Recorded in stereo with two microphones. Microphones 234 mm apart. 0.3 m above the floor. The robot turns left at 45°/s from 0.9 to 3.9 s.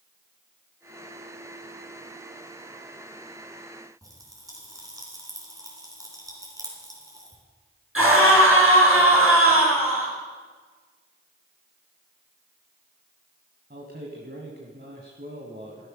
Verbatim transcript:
I'll take a drink of nice well water.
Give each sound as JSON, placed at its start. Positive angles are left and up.
{"t": 4.0, "sound": "a pop", "side_deg": -15, "distance_m": 3.0}
{"t": 8.0, "sound": "a scream", "side_deg": -75, "distance_m": 5.0}
{"t": 13.7, "sound": "a man speaking", "side_deg": -50, "distance_m": 1.7}